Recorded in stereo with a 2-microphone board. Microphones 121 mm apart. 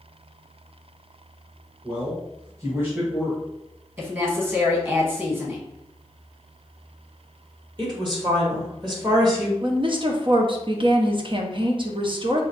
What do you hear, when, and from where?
1.8 s a man speaking: 40° right (ahead or behind), 1.3 m; by 3.4 s centre (ahead or behind), 0.8 m
4.0 s a woman speaking: 20° right (ahead or behind), 1.3 m
7.8 s a woman speaking: 40° right (ahead or behind), 1.1 m
9.6 s a woman speaking: 45° right (ahead or behind), 0.5 m